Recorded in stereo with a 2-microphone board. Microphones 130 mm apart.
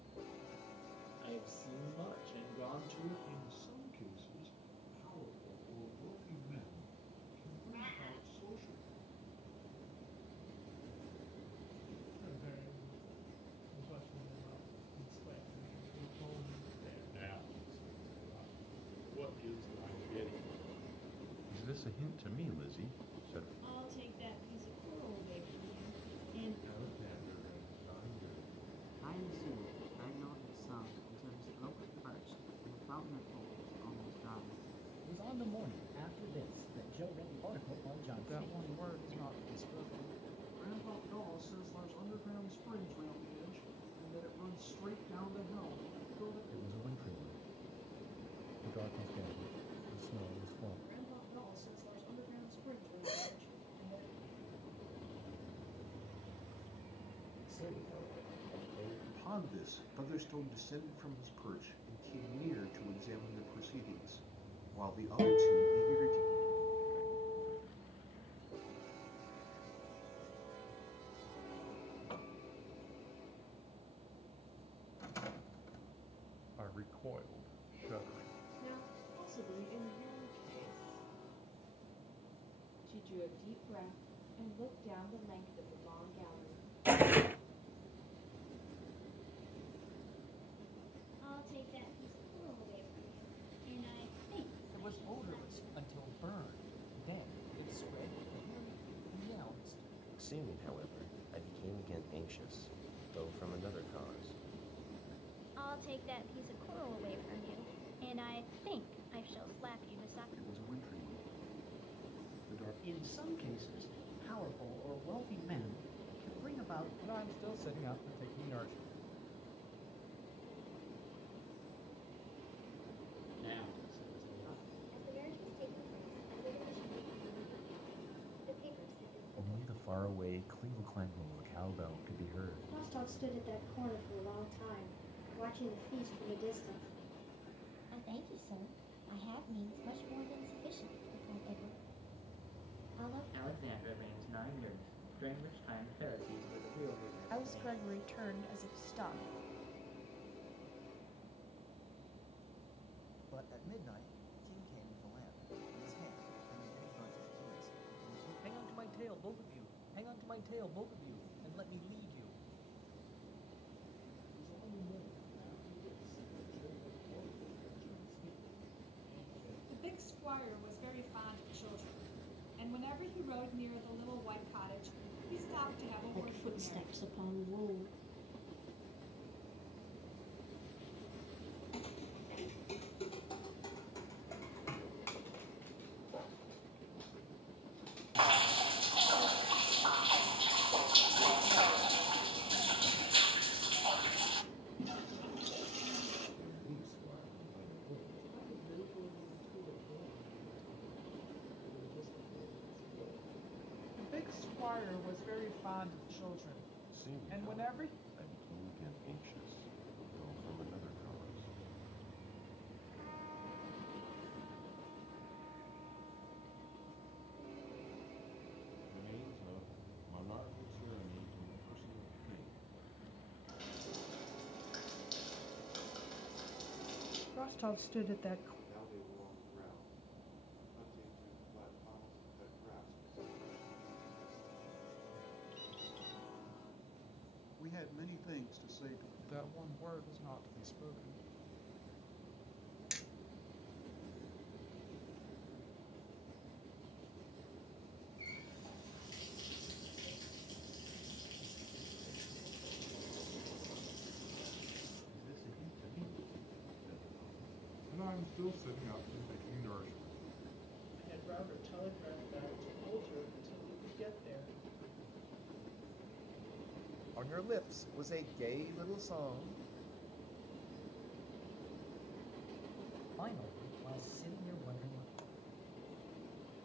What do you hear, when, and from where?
1.2 s a man speaking: 40° left (ahead or behind), 3.5 m
3.2 s a man speaking: 5° left (ahead or behind), 7.5 m
7.7 s a cat meowing: 90° right, 4 m
12.2 s a woman speaking: 15° left (ahead or behind), 7.5 m
17.1 s a man speaking: centre (ahead or behind), 6 m
21.5 s a man speaking: 10° right (ahead or behind), 1.0 m
23.6 s a woman speaking: 65° right (ahead or behind), 3 m
26.6 s a man speaking: 65° right (ahead or behind), 5 m
29.0 s a man speaking: centre (ahead or behind), 3 m
35.0 s a man speaking: 15° right (ahead or behind), 1.1 m
38.2 s a woman speaking: 5° left (ahead or behind), 1.0 m
40.6 s a woman speaking: 5° left (ahead or behind), 2 m
46.5 s a man speaking: 25° right (ahead or behind), 0.9 m
50.9 s a woman speaking: 65° right (ahead or behind), 4 m
53.0 s a gasp: 45° left (ahead or behind), 0.8 m
57.5 s a man speaking: 20° left (ahead or behind), 7 m
59.1 s a man speaking: 25° right (ahead or behind), 2 m
65.2 s a guitar: 70° right (ahead or behind), 3 m
72.1 s a piano: 40° left (ahead or behind), 1.9 m
75.0 s a rattle: 20° left (ahead or behind), 1.6 m
76.6 s a man speaking: 15° right (ahead or behind), 1.0 m
78.6 s a woman speaking: 35° left (ahead or behind), 5.5 m
82.9 s a woman speaking: 10° left (ahead or behind), 6.5 m
86.8 s tearing paper: 15° right (ahead or behind), 0.8 m
91.2 s a woman speaking: 10° left (ahead or behind), 7.5 m
94.7 s a man speaking: 40° left (ahead or behind), 1.8 m
100.2 s a man speaking: 5° left (ahead or behind), 1.0 m
105.6 s a woman speaking: 10° right (ahead or behind), 0.9 m
110.4 s a man speaking: 5° left (ahead or behind), 2 m
112.8 s a man speaking: 10° left (ahead or behind), 2 m
117.0 s a man speaking: 20° left (ahead or behind), 1.0 m
123.4 s a man speaking: 35° right (ahead or behind), 4 m
124.9 s a woman speaking: 75° right (ahead or behind), 6 m
129.4 s a man speaking: 25° right (ahead or behind), 1.3 m
132.7 s a woman speaking: 10° left (ahead or behind), 7.5 m
137.9 s a woman speaking: 40° right (ahead or behind), 1.7 m
143.3 s a man speaking: 40° right (ahead or behind), 4 m
147.3 s a woman speaking: 5° left (ahead or behind), 1.5 m
153.3 s a man speaking: 25° left (ahead or behind), 1.5 m
158.4 s a man speaking: 5° left (ahead or behind), 1.1 m
159.9 s a man speaking: 35° right (ahead or behind), 1.2 m
164.3 s a man speaking: 25° left (ahead or behind), 6 m
169.7 s a woman speaking: 50° right (ahead or behind), 3 m
176.1 s a woman speaking: 65° right (ahead or behind), 2.5 m
181.7 s footsteps: 45° left (ahead or behind), 0.6 m; by 188.7 s 10° left (ahead or behind), 3 m
188.2 s dripping: 45° right (ahead or behind), 1.4 m
194.8 s a toilet flushing: 55° right (ahead or behind), 4 m
196.4 s a man speaking: 65° right (ahead or behind), 5.5 m
198.3 s a woman speaking: 30° left (ahead or behind), 5 m
204.0 s a woman speaking: 10° right (ahead or behind), 1.6 m
206.9 s a man speaking: 15° right (ahead or behind), 1.7 m
213.0 s a trumpet: 65° right (ahead or behind), 2 m
218.8 s a man speaking: 55° right (ahead or behind), 1.8 m
223.5 s dripping: 5° left (ahead or behind), 7.5 m
227.4 s a woman speaking: 15° left (ahead or behind), 1.0 m
228.7 s a man speaking: 10° left (ahead or behind), 7.5 m
235.5 s a bird: 85° right, 2.0 m
237.6 s a man speaking: 25° left (ahead or behind), 1.7 m
239.2 s a woman speaking: 5° left (ahead or behind), 1.0 m
242.9 s hammering: 5° right (ahead or behind), 1.2 m
248.2 s a running tap: 30° left (ahead or behind), 4 m
255.1 s a man speaking: 10° right (ahead or behind), 5.5 m
257.9 s a man speaking: 20° right (ahead or behind), 2 m
261.0 s a woman speaking: centre (ahead or behind), 6.5 m
267.2 s a man speaking: 25° right (ahead or behind), 1.0 m
273.2 s a man speaking: 15° left (ahead or behind), 2.5 m
275.2 s chopping: 50° left (ahead or behind), 1.2 m